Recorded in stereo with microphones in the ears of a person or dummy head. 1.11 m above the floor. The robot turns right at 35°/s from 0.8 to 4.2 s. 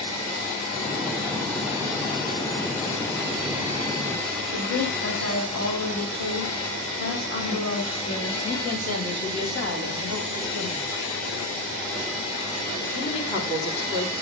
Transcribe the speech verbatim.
Good, I have already two tabs on the road here. You can send it to the asylum. I hope you can. How many couples it's with?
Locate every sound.
4.5 s a woman speaking: 70° left (ahead or behind), 3 m
8.4 s a woman speaking: 60° left (ahead or behind), 6 m
12.9 s a woman speaking: 40° left (ahead or behind), 4 m